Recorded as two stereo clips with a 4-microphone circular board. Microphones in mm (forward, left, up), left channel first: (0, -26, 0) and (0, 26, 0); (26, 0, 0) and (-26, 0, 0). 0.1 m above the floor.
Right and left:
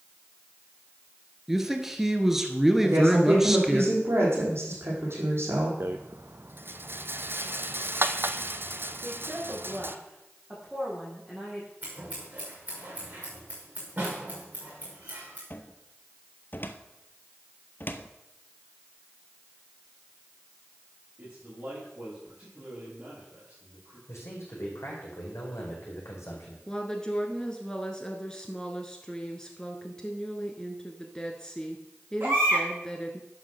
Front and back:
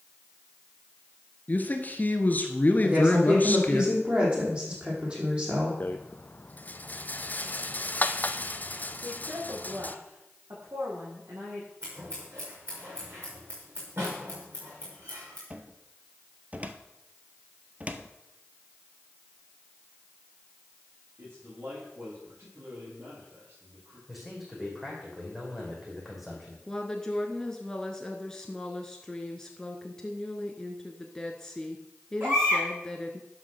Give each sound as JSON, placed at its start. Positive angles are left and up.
{"t": 1.5, "sound": "a man speaking", "azimuth_deg": 15, "distance_m": 1.4}
{"t": 2.8, "sound": "a woman speaking", "azimuth_deg": 115, "distance_m": 5.0}
{"t": 5.8, "sound": "a rattle", "azimuth_deg": 55, "distance_m": 0.6}
{"t": 9.0, "sound": "a woman speaking", "azimuth_deg": 170, "distance_m": 4.5}
{"t": 11.8, "sound": "scissors", "azimuth_deg": 140, "distance_m": 7.5}
{"t": 15.5, "sound": "a cupboard door", "azimuth_deg": -125, "distance_m": 0.8}
{"t": 21.2, "sound": "a man speaking", "azimuth_deg": 140, "distance_m": 7.0}
{"t": 24.1, "sound": "a man speaking", "azimuth_deg": -90, "distance_m": 5.0}
{"t": 26.7, "sound": "a woman speaking", "azimuth_deg": -50, "distance_m": 1.1}
{"t": 32.2, "sound": "a baby crying", "azimuth_deg": 140, "distance_m": 7.0}